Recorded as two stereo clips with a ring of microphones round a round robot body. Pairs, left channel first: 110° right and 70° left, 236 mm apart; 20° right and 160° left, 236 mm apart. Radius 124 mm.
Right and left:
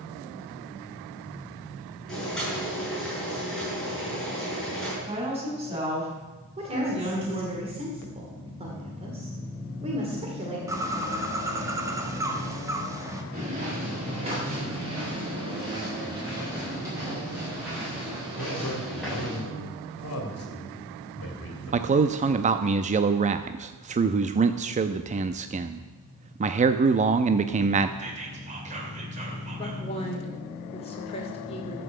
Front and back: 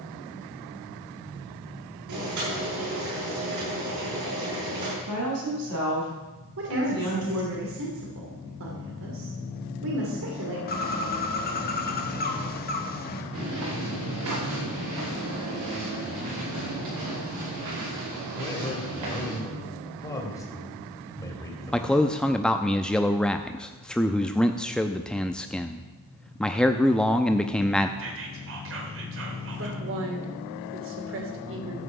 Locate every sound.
2.1 s boiling: 160° left, 7 m
5.0 s a woman speaking: 135° left, 5 m
6.6 s a woman speaking: 130° left, 2.5 m
10.7 s a bird: straight ahead, 1.5 m
13.3 s footsteps: 130° left, 6.5 m; by 19.4 s 155° left, 7.5 m
18.4 s a man speaking: 100° right, 1.9 m
21.7 s a man speaking: 60° left, 0.5 m
28.0 s whispering: 125° left, 2.5 m
29.6 s a woman speaking: 175° right, 2.5 m